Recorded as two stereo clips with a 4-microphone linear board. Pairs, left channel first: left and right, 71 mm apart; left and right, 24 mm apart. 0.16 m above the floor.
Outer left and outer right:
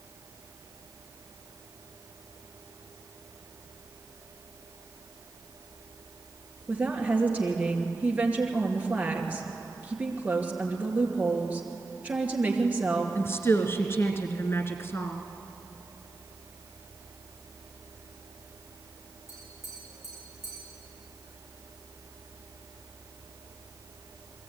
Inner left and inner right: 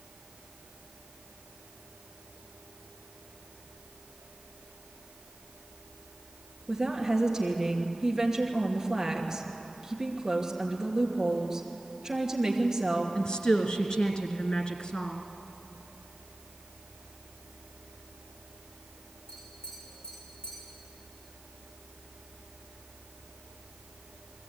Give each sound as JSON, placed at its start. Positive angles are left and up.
{"t": 6.7, "sound": "a woman speaking", "side_deg": -20, "distance_m": 2.5}
{"t": 13.2, "sound": "a woman speaking", "side_deg": 35, "distance_m": 2.0}
{"t": 19.3, "sound": "tapping", "side_deg": 40, "distance_m": 9.5}